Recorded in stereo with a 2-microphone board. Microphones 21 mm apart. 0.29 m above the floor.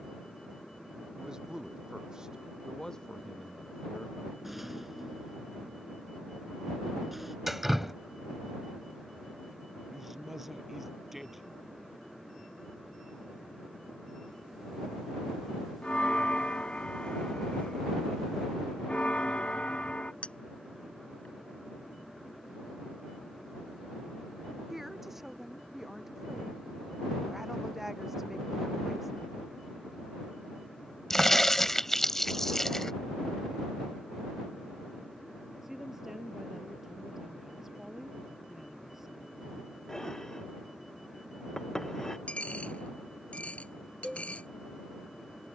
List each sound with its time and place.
1.2 s a man speaking: 40° right (ahead or behind); by 2.4 s 35° right (ahead or behind)
2.6 s a man speaking: 25° left (ahead or behind)
4.4 s a rattle: 10° right (ahead or behind)
7.5 s dripping: 10° right (ahead or behind)
9.9 s a man speaking: 15° right (ahead or behind)
15.8 s a bell: 70° left (ahead or behind)
20.2 s a clink: 70° left (ahead or behind)
24.7 s a woman speaking: 10° right (ahead or behind)
31.1 s a crack: 20° left (ahead or behind)
35.6 s a woman speaking: 20° right (ahead or behind)
39.9 s dishes clattering: 20° left (ahead or behind)
42.3 s a dropped coin: 90° left
44.0 s a cowbell: 20° right (ahead or behind)